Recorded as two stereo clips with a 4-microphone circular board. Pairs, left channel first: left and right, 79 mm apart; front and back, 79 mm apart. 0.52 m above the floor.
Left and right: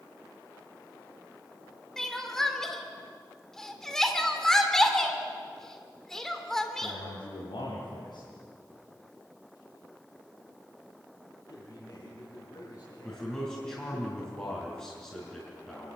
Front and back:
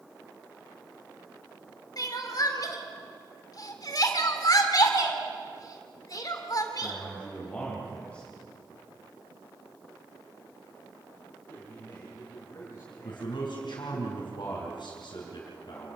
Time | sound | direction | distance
2.0 | crying | 5° left | 1.9 m
6.8 | a man speaking | 75° left | 4.5 m
11.5 | a man speaking | 50° left | 5.5 m
13.0 | a man speaking | 10° left | 4 m